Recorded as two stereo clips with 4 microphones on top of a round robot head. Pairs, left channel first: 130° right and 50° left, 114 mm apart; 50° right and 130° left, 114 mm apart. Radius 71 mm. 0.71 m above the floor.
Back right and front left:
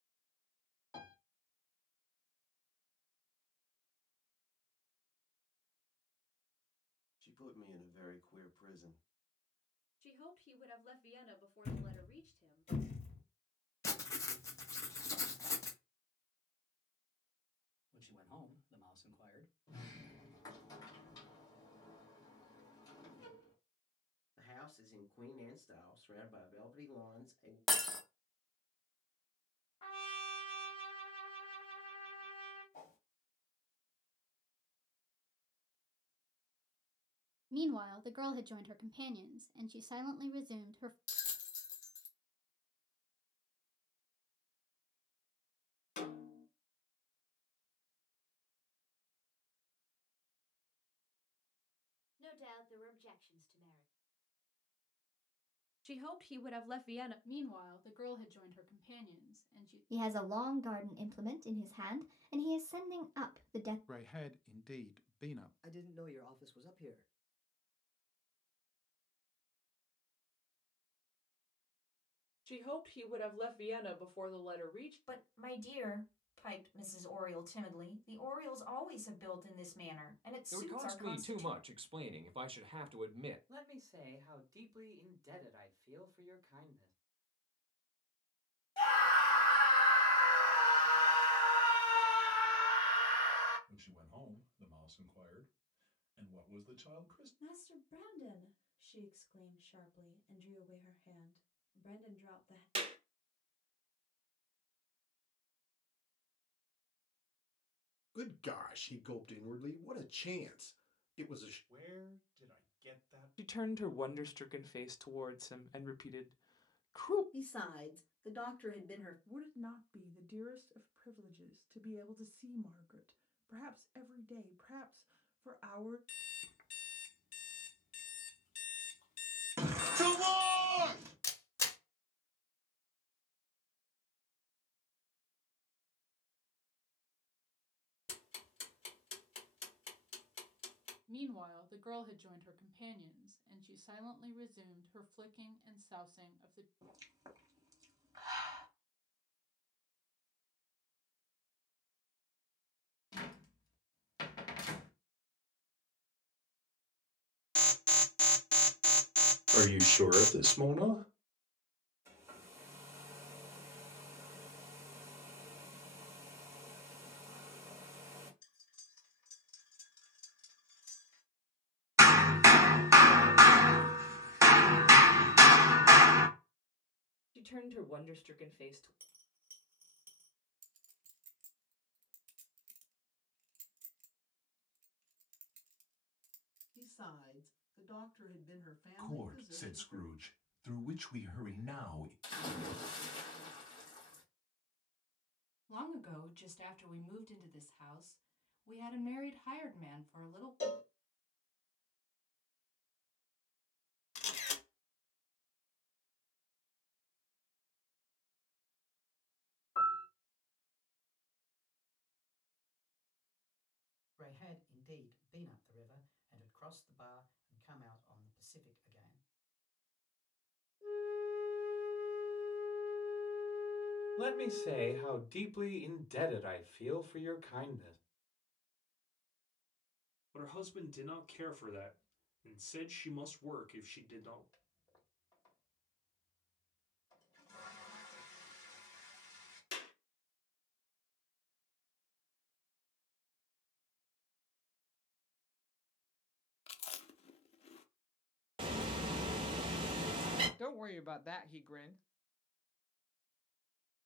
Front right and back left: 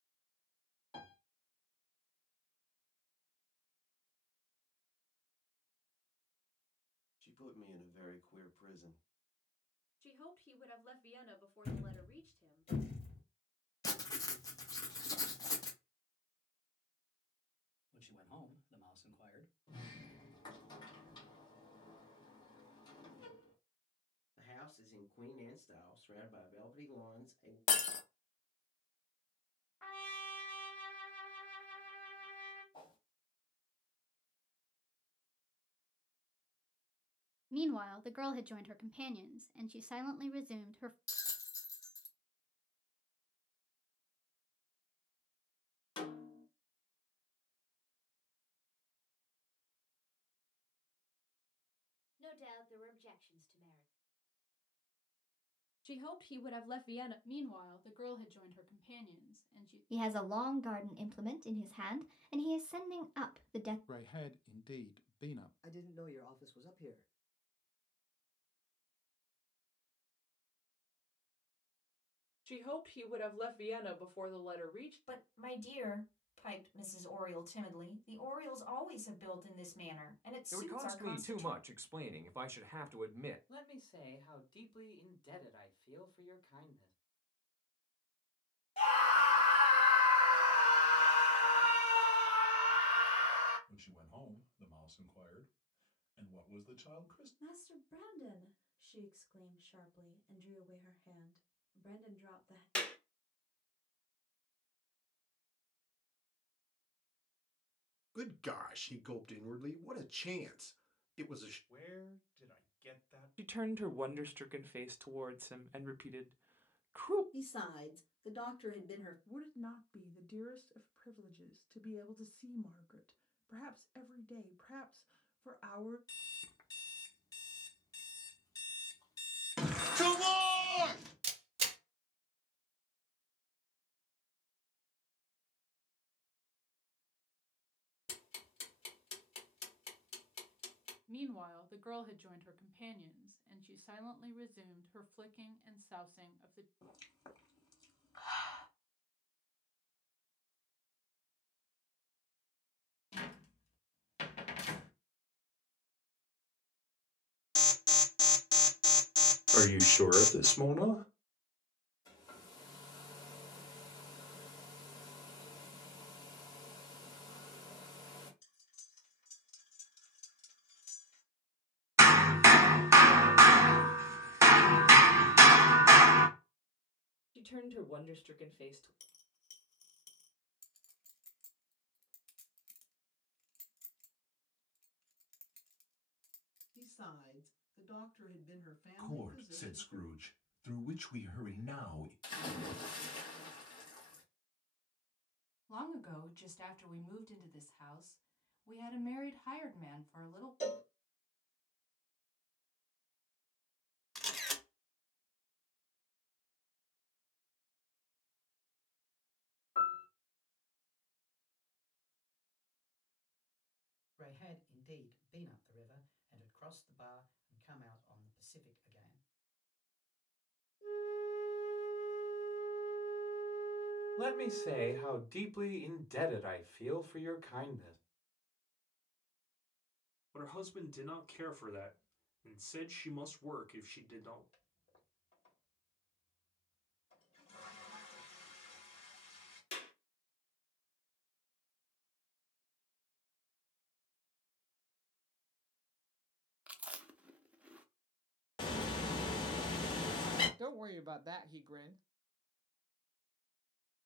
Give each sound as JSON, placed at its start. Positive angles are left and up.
{"t": 0.9, "sound": "a piano", "azimuth_deg": -75, "distance_m": 1.7}
{"t": 7.2, "sound": "a man speaking", "azimuth_deg": -75, "distance_m": 1.4}
{"t": 10.0, "sound": "a woman speaking", "azimuth_deg": -120, "distance_m": 1.9}
{"t": 11.7, "sound": "a thud", "azimuth_deg": -90, "distance_m": 2.0}
{"t": 13.8, "sound": "writing", "azimuth_deg": -85, "distance_m": 1.0}
{"t": 17.9, "sound": "a man speaking", "azimuth_deg": -70, "distance_m": 1.8}
{"t": 19.7, "sound": "a sliding door", "azimuth_deg": -85, "distance_m": 1.4}
{"t": 24.4, "sound": "a man speaking", "azimuth_deg": -65, "distance_m": 1.6}
{"t": 27.7, "sound": "breaking glass", "azimuth_deg": -40, "distance_m": 0.7}
{"t": 29.8, "sound": "a trumpet", "azimuth_deg": -125, "distance_m": 1.4}
{"t": 32.7, "sound": "a whoosh", "azimuth_deg": -100, "distance_m": 1.1}
{"t": 37.5, "sound": "a woman speaking", "azimuth_deg": 50, "distance_m": 0.5}
{"t": 41.1, "sound": "a bell", "azimuth_deg": -115, "distance_m": 1.0}
{"t": 46.0, "sound": "a snare drum", "azimuth_deg": -105, "distance_m": 1.8}
{"t": 52.2, "sound": "a woman speaking", "azimuth_deg": -85, "distance_m": 2.0}
{"t": 55.9, "sound": "a woman speaking", "azimuth_deg": -35, "distance_m": 0.7}
{"t": 57.2, "sound": "a woman speaking", "azimuth_deg": -75, "distance_m": 1.5}
{"t": 59.9, "sound": "a woman speaking", "azimuth_deg": 50, "distance_m": 0.6}
{"t": 63.9, "sound": "a man speaking", "azimuth_deg": -45, "distance_m": 0.5}
{"t": 65.6, "sound": "a man speaking", "azimuth_deg": -40, "distance_m": 1.1}
{"t": 72.5, "sound": "a woman speaking", "azimuth_deg": -85, "distance_m": 2.0}
{"t": 75.1, "sound": "a woman speaking", "azimuth_deg": -65, "distance_m": 2.0}
{"t": 80.5, "sound": "a man speaking", "azimuth_deg": 65, "distance_m": 0.7}
{"t": 83.5, "sound": "a man speaking", "azimuth_deg": -5, "distance_m": 1.2}
{"t": 88.8, "sound": "a scream", "azimuth_deg": -80, "distance_m": 2.0}
{"t": 93.7, "sound": "a man speaking", "azimuth_deg": 5, "distance_m": 1.5}
{"t": 97.4, "sound": "a woman speaking", "azimuth_deg": -115, "distance_m": 1.5}
{"t": 102.8, "sound": "a clap", "azimuth_deg": 25, "distance_m": 0.9}
{"t": 108.2, "sound": "a man speaking", "azimuth_deg": -140, "distance_m": 1.3}
{"t": 111.7, "sound": "a man speaking", "azimuth_deg": 15, "distance_m": 1.5}
{"t": 113.4, "sound": "a woman speaking", "azimuth_deg": -165, "distance_m": 0.6}
{"t": 117.3, "sound": "a woman speaking", "azimuth_deg": -55, "distance_m": 1.5}
{"t": 119.3, "sound": "a woman speaking", "azimuth_deg": 5, "distance_m": 0.7}
{"t": 126.1, "sound": "an alarm clock", "azimuth_deg": -115, "distance_m": 0.6}
{"t": 129.6, "sound": "a shout", "azimuth_deg": 40, "distance_m": 0.8}
{"t": 131.2, "sound": "a camera shutter", "azimuth_deg": 165, "distance_m": 0.8}
{"t": 138.1, "sound": "ticking", "azimuth_deg": -85, "distance_m": 1.9}
{"t": 141.1, "sound": "a woman speaking", "azimuth_deg": 60, "distance_m": 0.8}
{"t": 146.8, "sound": "a pop", "azimuth_deg": 0, "distance_m": 1.4}
{"t": 153.1, "sound": "a cupboard door", "azimuth_deg": -75, "distance_m": 1.2}
{"t": 157.6, "sound": "an alarm", "azimuth_deg": -55, "distance_m": 1.3}
{"t": 159.5, "sound": "a man speaking", "azimuth_deg": 10, "distance_m": 1.1}
{"t": 162.1, "sound": "a hair dryer", "azimuth_deg": -10, "distance_m": 1.3}
{"t": 168.4, "sound": "cutlery clinking", "azimuth_deg": -75, "distance_m": 2.0}
{"t": 172.0, "sound": "hammering", "azimuth_deg": 85, "distance_m": 0.8}
{"t": 177.3, "sound": "a woman speaking", "azimuth_deg": -85, "distance_m": 1.8}
{"t": 179.0, "sound": "a dropped coin", "azimuth_deg": -25, "distance_m": 0.8}
{"t": 180.6, "sound": "a clink", "azimuth_deg": 35, "distance_m": 0.9}
{"t": 186.8, "sound": "a woman speaking", "azimuth_deg": -70, "distance_m": 2.5}
{"t": 189.0, "sound": "a man speaking", "azimuth_deg": -50, "distance_m": 1.6}
{"t": 192.2, "sound": "a splash", "azimuth_deg": -90, "distance_m": 1.8}
{"t": 195.7, "sound": "a woman speaking", "azimuth_deg": -115, "distance_m": 2.5}
{"t": 200.6, "sound": "a cowbell", "azimuth_deg": -65, "distance_m": 2.0}
{"t": 204.2, "sound": "a camera shutter", "azimuth_deg": -140, "distance_m": 0.8}
{"t": 209.8, "sound": "a piano", "azimuth_deg": -85, "distance_m": 1.7}
{"t": 214.2, "sound": "a man speaking", "azimuth_deg": -70, "distance_m": 2.5}
{"t": 220.8, "sound": "a flute", "azimuth_deg": -25, "distance_m": 1.1}
{"t": 224.2, "sound": "a man speaking", "azimuth_deg": -115, "distance_m": 2.0}
{"t": 230.3, "sound": "a man speaking", "azimuth_deg": -120, "distance_m": 1.8}
{"t": 234.5, "sound": "a toilet flushing", "azimuth_deg": -70, "distance_m": 2.0}
{"t": 239.7, "sound": "a clap", "azimuth_deg": -80, "distance_m": 1.8}
{"t": 246.7, "sound": "chewing", "azimuth_deg": -155, "distance_m": 0.5}
{"t": 248.6, "sound": "a bird", "azimuth_deg": 5, "distance_m": 0.7}
{"t": 250.6, "sound": "a woman speaking", "azimuth_deg": 155, "distance_m": 0.5}